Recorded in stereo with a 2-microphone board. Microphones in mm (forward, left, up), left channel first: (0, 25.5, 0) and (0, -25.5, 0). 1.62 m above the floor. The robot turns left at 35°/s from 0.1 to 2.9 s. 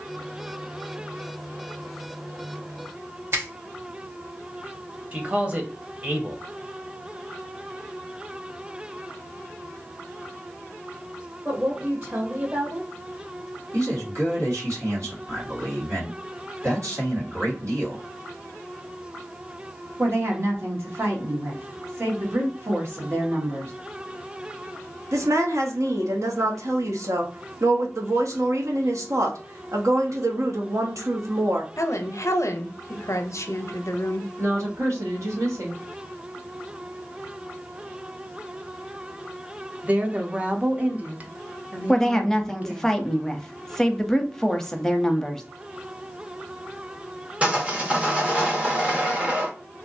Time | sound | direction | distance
3.3 | a finger snap | 55° right (ahead or behind) | 1.1 m
5.1 | a man speaking | 25° right (ahead or behind) | 0.8 m
11.4 | a woman speaking | 35° right (ahead or behind) | 0.7 m
13.7 | a man speaking | 65° right (ahead or behind) | 1.9 m
20.0 | a woman speaking | 55° right (ahead or behind) | 1.2 m
25.1 | a woman speaking | 75° right (ahead or behind) | 0.7 m
31.8 | a woman speaking | 70° left (ahead or behind) | 0.6 m
34.4 | a woman speaking | 70° right (ahead or behind) | 1.3 m
39.8 | a woman speaking | 25° right (ahead or behind) | 0.6 m
41.9 | a woman speaking | 10° left (ahead or behind) | 0.5 m
47.4 | sawing | 20° right (ahead or behind) | 0.7 m